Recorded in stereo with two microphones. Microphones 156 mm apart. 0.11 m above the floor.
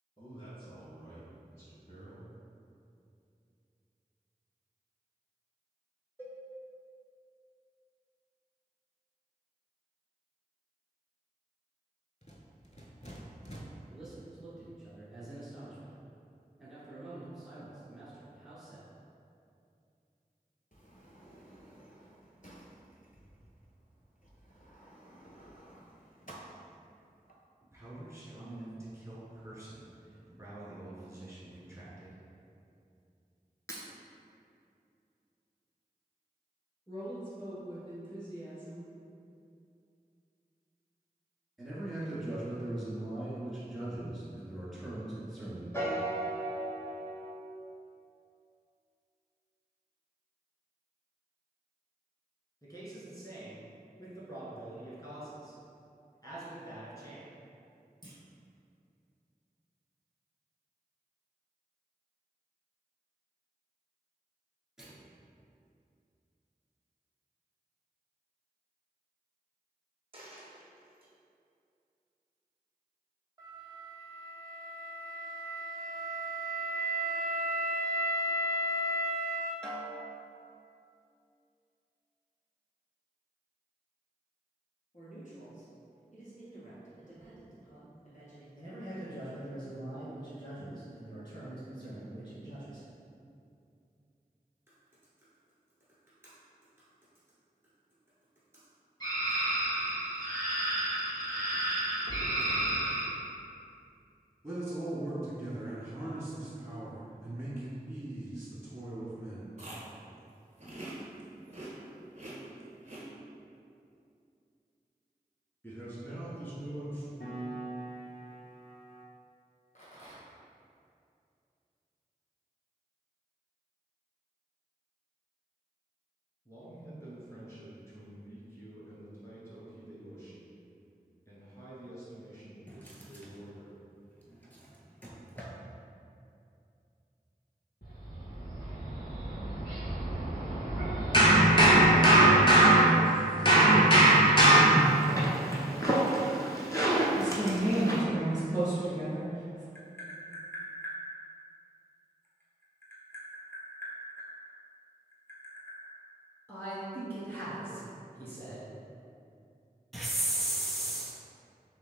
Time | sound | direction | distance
0.2 | a man speaking | 30° left (ahead or behind) | 1.4 m
6.2 | a cowbell | 15° left (ahead or behind) | 1.1 m
12.2 | a rattle | 45° left (ahead or behind) | 0.6 m
13.9 | a man speaking | 5° right (ahead or behind) | 1.6 m
20.7 | a sliding door | 55° left (ahead or behind) | 0.5 m
27.6 | a man speaking | 20° right (ahead or behind) | 1.1 m
33.7 | breaking glass | 20° left (ahead or behind) | 0.6 m
36.9 | a woman speaking | 30° left (ahead or behind) | 1.8 m
41.6 | a man speaking | centre (ahead or behind) | 1.3 m
45.7 | a piano | 15° left (ahead or behind) | 0.6 m
52.6 | a man speaking | 25° left (ahead or behind) | 1.1 m
58.0 | a clunk | 75° left (ahead or behind) | 1.1 m
64.8 | a microwave | 5° right (ahead or behind) | 1.3 m
70.1 | a dropped coin | 35° right (ahead or behind) | 1.1 m
73.4 | a flute | 25° right (ahead or behind) | 0.8 m
79.6 | a snare drum | 5° left (ahead or behind) | 0.5 m
84.9 | a man speaking | 50° left (ahead or behind) | 1.7 m
88.6 | a man speaking | 30° left (ahead or behind) | 1.2 m
94.7 | typing on a keyboard | 15° right (ahead or behind) | 1.4 m
99.0 | a scream | 25° left (ahead or behind) | 1.5 m
102.1 | a splash | 25° left (ahead or behind) | 0.8 m
104.4 | a man speaking | 20° right (ahead or behind) | 1.1 m
109.6 | chewing | 50° right (ahead or behind) | 0.9 m
115.6 | a man speaking | 15° left (ahead or behind) | 1.1 m
117.2 | a piano | 60° left (ahead or behind) | 1.6 m
119.8 | a rattle | 50° left (ahead or behind) | 1.1 m
126.5 | a man speaking | 20° left (ahead or behind) | 1.2 m
132.7 | a drawer | 10° left (ahead or behind) | 0.6 m
137.8 | a bird | 75° left (ahead or behind) | 1.1 m
141.1 | hammering | 35° left (ahead or behind) | 0.7 m
144.8 | a zipper | 20° left (ahead or behind) | 0.6 m
147.2 | a woman speaking | 20° left (ahead or behind) | 1.9 m
149.8 | tapping | 15° left (ahead or behind) | 0.7 m
156.5 | a man speaking | 15° left (ahead or behind) | 1.2 m
159.9 | a hiss | centre (ahead or behind) | 0.8 m